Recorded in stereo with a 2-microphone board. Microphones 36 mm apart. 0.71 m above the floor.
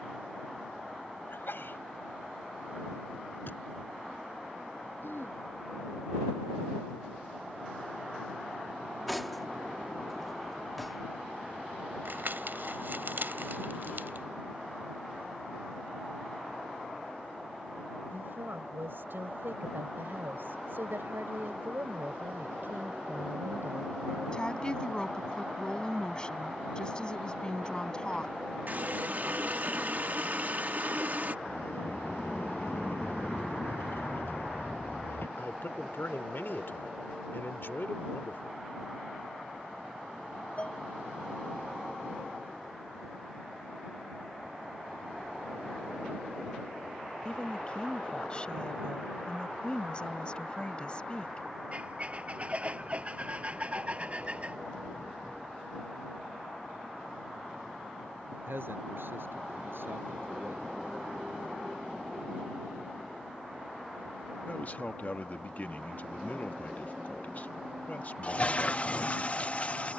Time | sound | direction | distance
1.3 | a sneeze | 75° left (ahead or behind) | ?
3.5 | a thud | 65° left (ahead or behind) | ?
5.0 | throat clearing | 90° left | ?
9.1 | cutlery clinking | centre (ahead or behind) | ?
12.1 | crumpling | 65° right (ahead or behind) | ?
18.1 | a woman speaking | 75° right (ahead or behind) | ?
24.3 | a woman speaking | 25° left (ahead or behind) | ?
28.7 | a running tap | 50° right (ahead or behind) | ?
31.4 | a sliding door | 75° left (ahead or behind) | ?
35.4 | a man speaking | 75° left (ahead or behind) | ?
40.6 | dishes clattering | 35° left (ahead or behind) | ?
47.2 | a woman speaking | 30° left (ahead or behind) | ?
51.7 | a squeak | 35° right (ahead or behind) | ?
58.3 | a man speaking | 75° right (ahead or behind) | ?
64.4 | a man speaking | 45° left (ahead or behind) | ?
68.2 | a toilet flushing | 35° left (ahead or behind) | ?